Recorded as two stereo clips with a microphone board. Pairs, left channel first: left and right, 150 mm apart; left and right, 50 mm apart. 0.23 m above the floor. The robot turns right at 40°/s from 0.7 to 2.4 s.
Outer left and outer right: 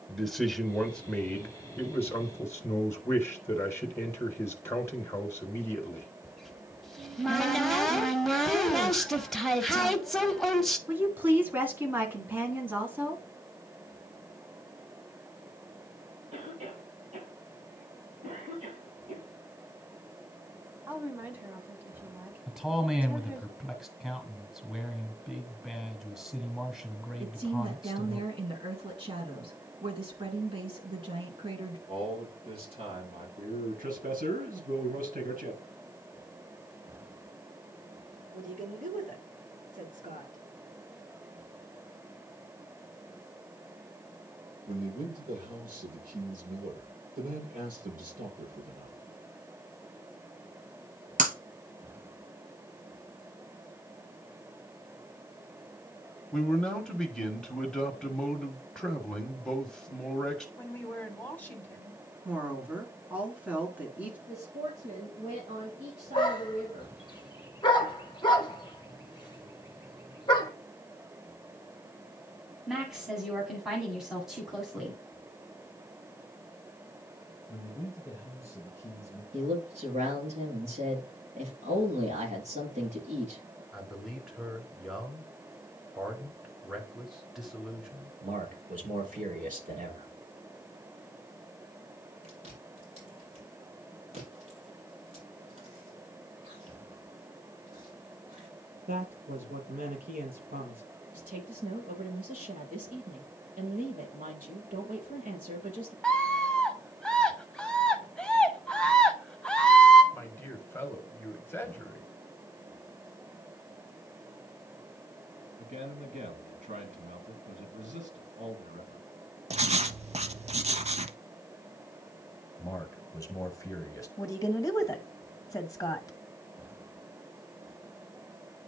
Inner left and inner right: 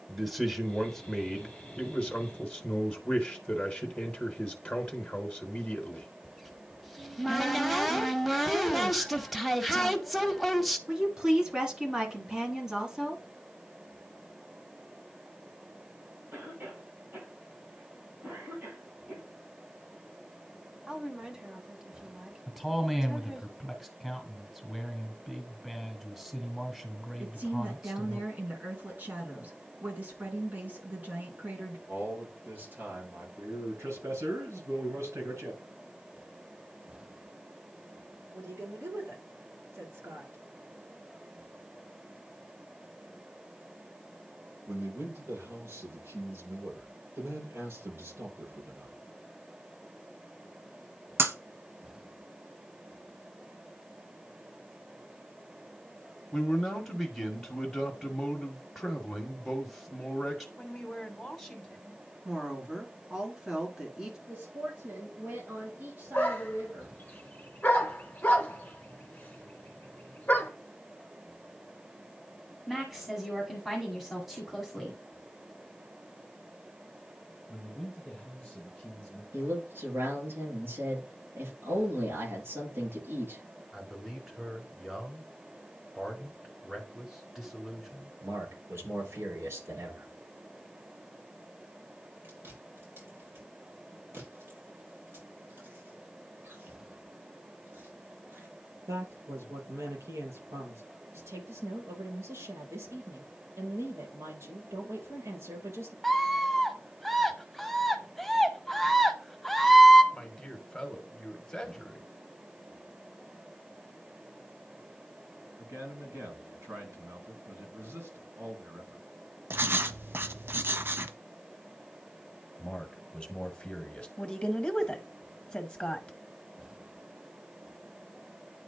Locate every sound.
0.1 s a man speaking: centre (ahead or behind), 1.0 m; by 6.1 s 20° left (ahead or behind), 1.0 m
6.2 s a cupboard door: centre (ahead or behind), 0.8 m
10.9 s a woman speaking: 15° right (ahead or behind), 2.0 m
16.3 s a cough: 45° right (ahead or behind), 6 m
20.9 s a woman speaking: 10° right (ahead or behind), 1.5 m
22.5 s a man speaking: centre (ahead or behind), 1.8 m
27.2 s a woman speaking: 35° right (ahead or behind), 3 m
31.9 s a man speaking: 40° right (ahead or behind), 4.5 m
33.4 s a man speaking: 70° right (ahead or behind), 3 m
38.3 s a woman speaking: 60° right (ahead or behind), 3 m
44.7 s a man speaking: 60° right (ahead or behind), 5.5 m
51.2 s breaking glass: 60° right (ahead or behind), 1.2 m
56.3 s a man speaking: 5° left (ahead or behind), 1.1 m
60.6 s a woman speaking: 10° left (ahead or behind), 1.8 m
62.2 s a woman speaking: 10° right (ahead or behind), 2.5 m
64.3 s a woman speaking: 50° right (ahead or behind), 4.5 m
66.1 s a dog barking: 30° left (ahead or behind), 1.2 m
72.7 s a woman speaking: 5° right (ahead or behind), 2 m
77.5 s a man speaking: 20° left (ahead or behind), 2 m
79.3 s a man speaking: 50° right (ahead or behind), 4.5 m
83.7 s a man speaking: 5° right (ahead or behind), 3 m
88.2 s a man speaking: 60° right (ahead or behind), 4.5 m
92.2 s chewing: 45° right (ahead or behind), 5.5 m
98.9 s a man speaking: 75° right (ahead or behind), 6 m
101.1 s a woman speaking: 65° right (ahead or behind), 6 m
106.0 s a scream: 5° left (ahead or behind), 1.0 m
110.1 s a man speaking: 15° left (ahead or behind), 1.1 m
115.6 s a man speaking: 55° right (ahead or behind), 3 m
119.5 s writing: 45° right (ahead or behind), 0.6 m
122.6 s a man speaking: 20° left (ahead or behind), 1.1 m
124.2 s a woman speaking: 25° left (ahead or behind), 1.0 m